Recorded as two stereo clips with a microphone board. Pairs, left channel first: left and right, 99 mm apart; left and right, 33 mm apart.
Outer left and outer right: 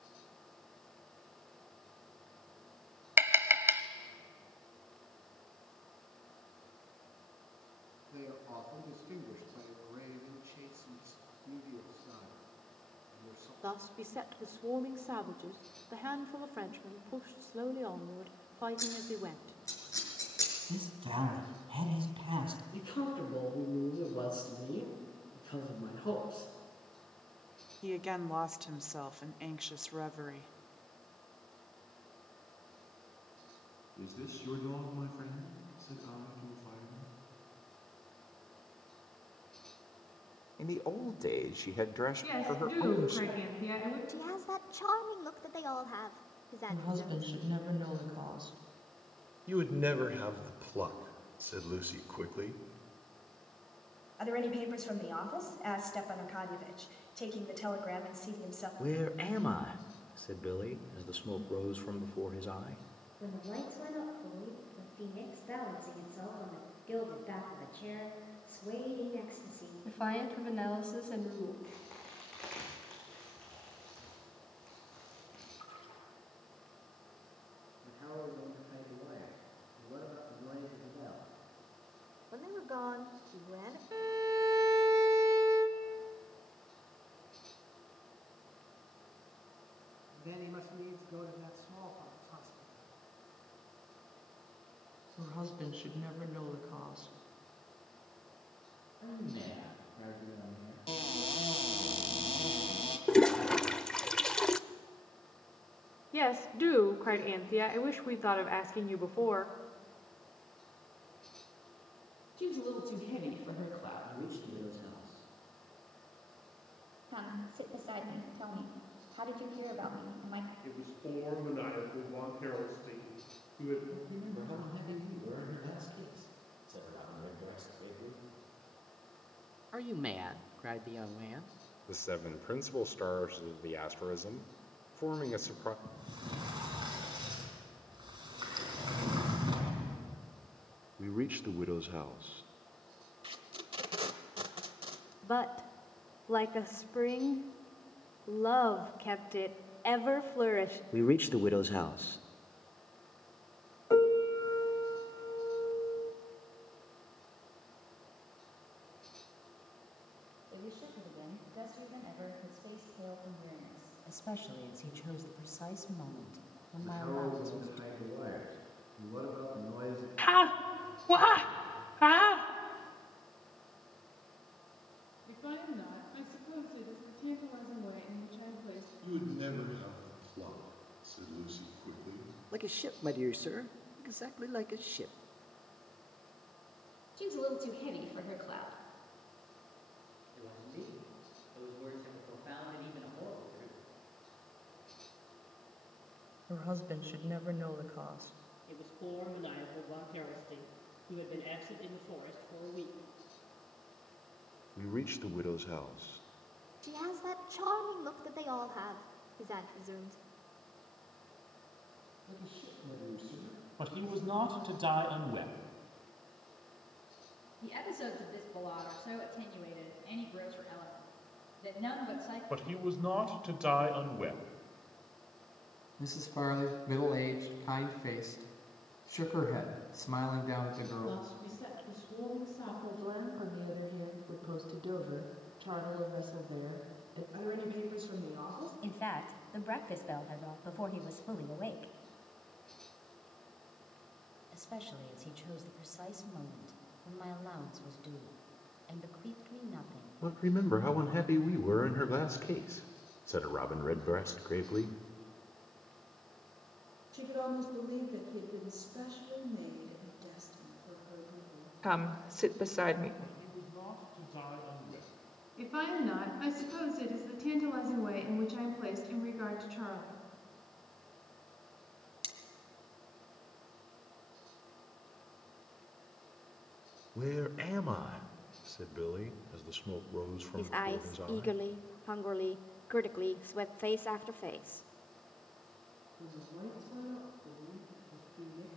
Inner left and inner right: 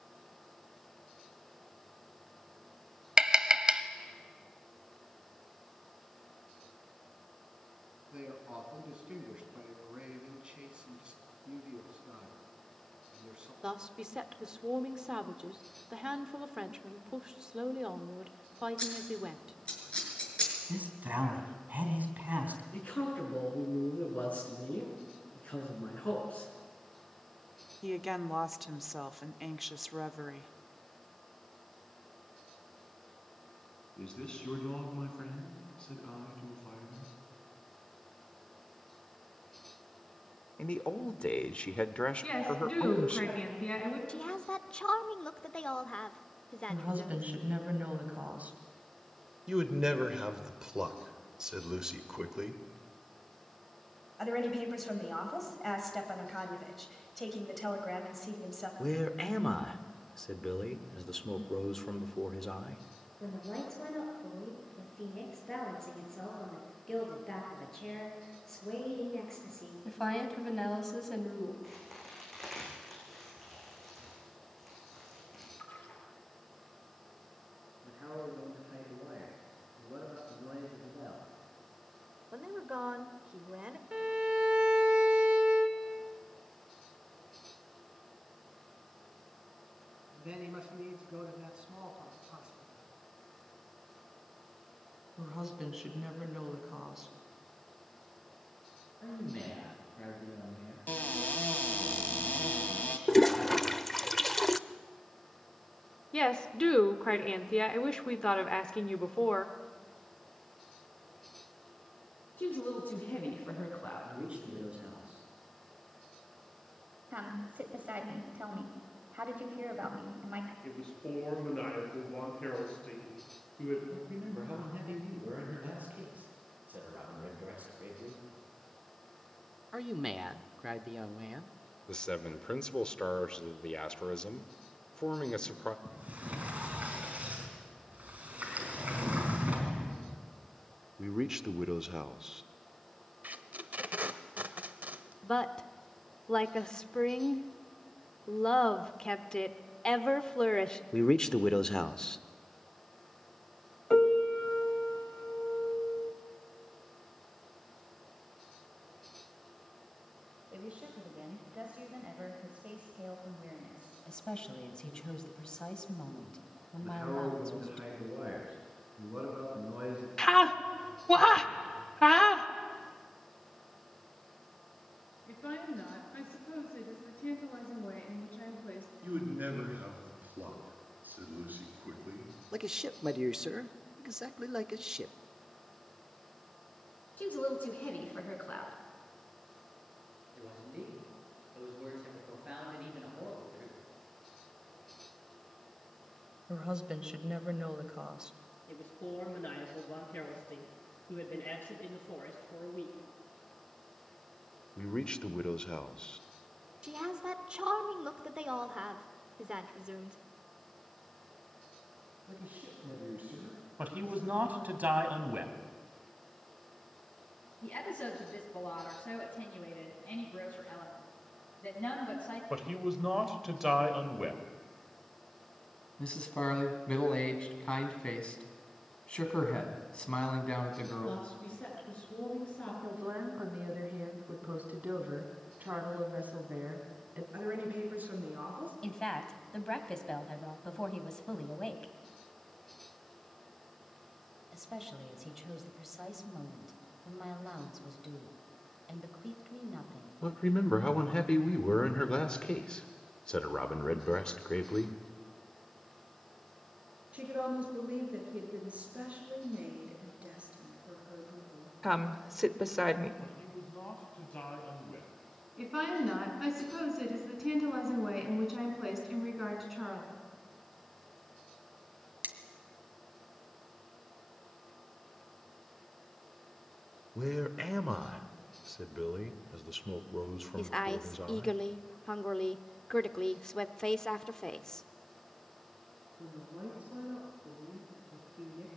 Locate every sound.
3.2 s tapping: 25° right (ahead or behind), 1.1 m
8.1 s a man speaking: 25° right (ahead or behind), 4 m
13.6 s a woman speaking: 25° right (ahead or behind), 1.1 m
18.8 s scissors: 35° left (ahead or behind), 5.5 m
20.7 s a man speaking: 65° right (ahead or behind), 4 m
22.7 s a man speaking: 50° left (ahead or behind), 6.5 m
27.8 s a woman speaking: 5° right (ahead or behind), 0.8 m
34.0 s a man speaking: 30° left (ahead or behind), 5.5 m
40.6 s a man speaking: 40° left (ahead or behind), 1.0 m
42.2 s a woman speaking: 30° left (ahead or behind), 4.5 m
44.1 s a woman speaking: 30° left (ahead or behind), 0.8 m
46.7 s a woman speaking: 55° right (ahead or behind), 3 m
49.5 s a man speaking: 20° right (ahead or behind), 1.7 m
54.2 s a woman speaking: 5° left (ahead or behind), 3 m
58.8 s a man speaking: 15° left (ahead or behind), 1.5 m
63.2 s a woman speaking: 15° left (ahead or behind), 8 m
69.8 s a woman speaking: 10° left (ahead or behind), 3 m
71.6 s a crack: 10° left (ahead or behind), 7.5 m
75.6 s a splash: 85° left, 4.5 m
77.8 s a man speaking: 30° right (ahead or behind), 4.5 m
82.3 s a woman speaking: 35° right (ahead or behind), 1.4 m
83.9 s a violin: 35° right (ahead or behind), 1.1 m
90.1 s a man speaking: 25° right (ahead or behind), 4 m
95.2 s a woman speaking: 10° right (ahead or behind), 3.5 m
99.0 s a man speaking: 50° left (ahead or behind), 9 m
100.9 s a cupboard door: 70° left (ahead or behind), 2 m
103.1 s a toilet flushing: 5° left (ahead or behind), 0.7 m
106.1 s a woman speaking: 25° left (ahead or behind), 1.0 m
112.4 s a woman speaking: 75° left (ahead or behind), 4 m
114.0 s a man speaking: 30° right (ahead or behind), 7.5 m
117.1 s a woman speaking: 65° right (ahead or behind), 2.5 m
120.6 s a man speaking: 30° left (ahead or behind), 7 m
123.9 s a man speaking: 50° right (ahead or behind), 9 m
129.7 s a man speaking: 10° right (ahead or behind), 0.8 m
131.9 s a man speaking: 25° left (ahead or behind), 1.1 m
135.8 s a sliding door: 45° right (ahead or behind), 5 m
141.0 s a man speaking: 15° right (ahead or behind), 0.8 m
143.2 s tape being pulled: 65° right (ahead or behind), 1.0 m
145.2 s a woman speaking: 25° left (ahead or behind), 0.8 m
150.9 s a man speaking: 20° left (ahead or behind), 0.8 m
153.9 s a piano: 30° left (ahead or behind), 2.5 m
160.5 s a woman speaking: 45° right (ahead or behind), 2.5 m
164.1 s a woman speaking: 25° left (ahead or behind), 3 m
166.8 s a man speaking: 35° right (ahead or behind), 6 m
170.2 s a scream: 15° left (ahead or behind), 1.2 m
175.3 s a woman speaking: 65° left (ahead or behind), 6 m
179.0 s a man speaking: 70° right (ahead or behind), 5.5 m
182.5 s a man speaking: 20° right (ahead or behind), 0.7 m
187.2 s a woman speaking: 65° left (ahead or behind), 5.5 m
190.3 s a man speaking: 20° right (ahead or behind), 9.5 m
196.5 s a woman speaking: 25° right (ahead or behind), 1.8 m
198.7 s a man speaking: 80° left, 5.5 m
204.8 s a man speaking: 25° left (ahead or behind), 1.0 m
206.8 s a woman speaking: 35° right (ahead or behind), 1.1 m
212.3 s a man speaking: 65° right (ahead or behind), 3.5 m
213.8 s a man speaking: 60° right (ahead or behind), 2.5 m
217.6 s a woman speaking: 65° left (ahead or behind), 4 m
222.5 s a man speaking: 10° right (ahead or behind), 2 m
226.0 s a man speaking: 35° left (ahead or behind), 3 m
231.1 s a woman speaking: 40° left (ahead or behind), 7 m
232.8 s a woman speaking: 60° right (ahead or behind), 3.5 m
237.3 s a woman speaking: 55° right (ahead or behind), 6 m
238.8 s a woman speaking: 25° left (ahead or behind), 2 m
244.5 s a woman speaking: 5° right (ahead or behind), 2.5 m
250.2 s a man speaking: 30° left (ahead or behind), 1.3 m
257.1 s a woman speaking: 40° right (ahead or behind), 6 m
261.8 s a woman speaking: 5° right (ahead or behind), 1.2 m
263.2 s a man speaking: 50° left (ahead or behind), 3.5 m
265.6 s a woman speaking: 5° right (ahead or behind), 5.5 m
272.2 s cutlery clinking: 75° right (ahead or behind), 1.8 m
277.1 s a man speaking: 5° right (ahead or behind), 1.2 m
280.6 s a woman speaking: 20° left (ahead or behind), 0.8 m
286.2 s a woman speaking: 45° right (ahead or behind), 4.5 m